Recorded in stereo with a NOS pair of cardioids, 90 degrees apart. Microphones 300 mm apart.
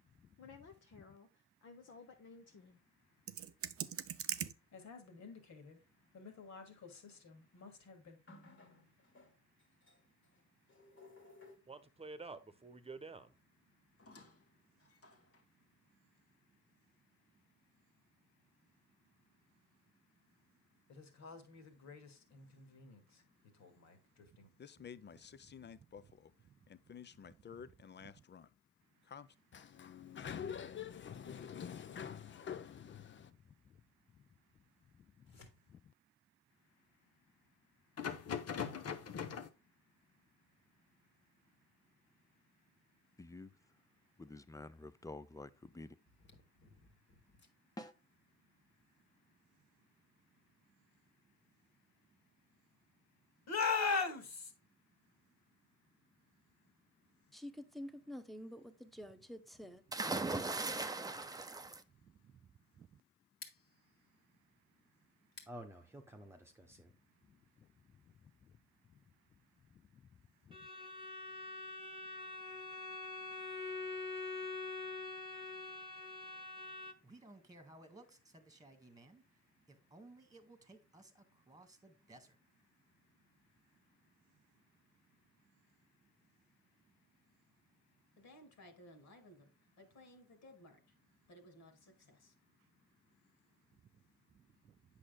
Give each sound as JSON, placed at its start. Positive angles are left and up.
{"t": 0.4, "sound": "a woman speaking", "azimuth_deg": 60, "distance_m": 1.3}
{"t": 3.3, "sound": "typing on a keyboard", "azimuth_deg": -50, "distance_m": 0.7}
{"t": 4.7, "sound": "a woman speaking", "azimuth_deg": 65, "distance_m": 2.5}
{"t": 8.3, "sound": "a running tap", "azimuth_deg": 45, "distance_m": 2.0}
{"t": 11.7, "sound": "a man speaking", "azimuth_deg": -20, "distance_m": 1.1}
{"t": 14.0, "sound": "a squeak", "azimuth_deg": 50, "distance_m": 1.7}
{"t": 20.9, "sound": "a man speaking", "azimuth_deg": 65, "distance_m": 2.5}
{"t": 24.6, "sound": "a man speaking", "azimuth_deg": 35, "distance_m": 0.7}
{"t": 29.5, "sound": "a sliding door", "azimuth_deg": 40, "distance_m": 0.6}
{"t": 35.3, "sound": "tearing paper", "azimuth_deg": 70, "distance_m": 2.5}
{"t": 38.0, "sound": "a rattle", "azimuth_deg": 55, "distance_m": 1.1}
{"t": 43.2, "sound": "a man speaking", "azimuth_deg": 10, "distance_m": 0.5}
{"t": 46.0, "sound": "chewing", "azimuth_deg": 40, "distance_m": 2.0}
{"t": 47.8, "sound": "a snare drum", "azimuth_deg": 15, "distance_m": 1.1}
{"t": 53.5, "sound": "a shout", "azimuth_deg": 60, "distance_m": 2.5}
{"t": 57.3, "sound": "a woman speaking", "azimuth_deg": 0, "distance_m": 1.2}
{"t": 59.9, "sound": "a splash", "azimuth_deg": -10, "distance_m": 0.7}
{"t": 63.4, "sound": "scissors", "azimuth_deg": 60, "distance_m": 2.0}
{"t": 65.5, "sound": "a man speaking", "azimuth_deg": -10, "distance_m": 1.1}
{"t": 70.5, "sound": "a violin", "azimuth_deg": -15, "distance_m": 1.2}
{"t": 77.0, "sound": "a man speaking", "azimuth_deg": -10, "distance_m": 1.6}
{"t": 88.2, "sound": "a woman speaking", "azimuth_deg": 65, "distance_m": 2.5}